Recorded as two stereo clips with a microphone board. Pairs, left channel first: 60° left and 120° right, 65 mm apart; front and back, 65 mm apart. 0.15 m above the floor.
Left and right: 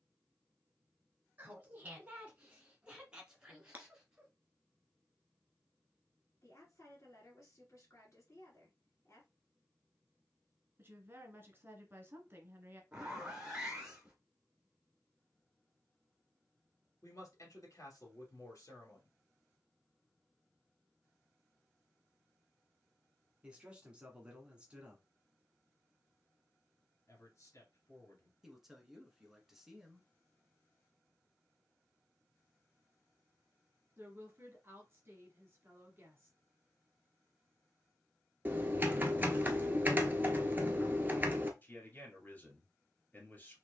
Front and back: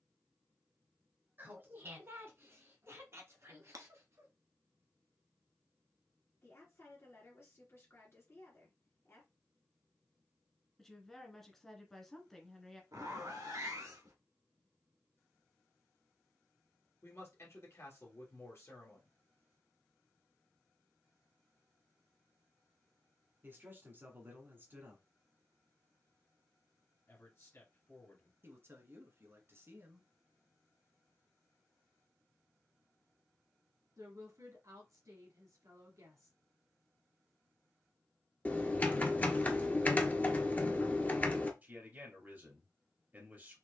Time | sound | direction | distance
1.4 | laughter | 155° right | 1.9 m
3.7 | breaking glass | straight behind | 1.2 m
6.4 | a woman speaking | 35° left | 2 m
10.8 | a woman speaking | 85° right | 1.4 m
12.9 | a zipper | 165° left | 2 m
17.0 | a man speaking | 35° left | 2 m
23.4 | a man speaking | 175° right | 1.7 m
27.1 | a man speaking | 40° left | 2.5 m
28.4 | a man speaking | 155° left | 1.4 m
34.0 | a woman speaking | 170° right | 2.5 m
38.5 | typing on a keyboard | 60° right | 1.0 m
41.6 | a man speaking | 120° left | 2.5 m